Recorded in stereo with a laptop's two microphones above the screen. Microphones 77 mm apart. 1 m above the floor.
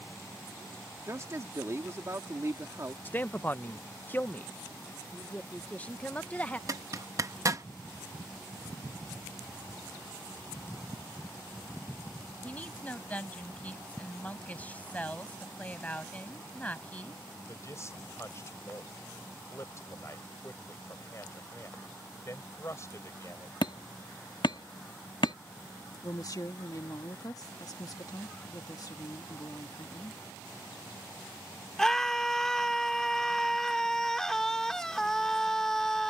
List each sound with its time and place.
1.1 s a man speaking: 40° right (ahead or behind)
3.0 s a man speaking: 25° left (ahead or behind)
5.1 s a woman speaking: 20° left (ahead or behind)
6.7 s a zipper: 45° right (ahead or behind)
12.4 s a woman speaking: 20° left (ahead or behind)
17.5 s a man speaking: 40° left (ahead or behind)
23.6 s hammering: 75° left (ahead or behind)
26.0 s a woman speaking: 50° left (ahead or behind)
31.8 s a scream: 10° left (ahead or behind)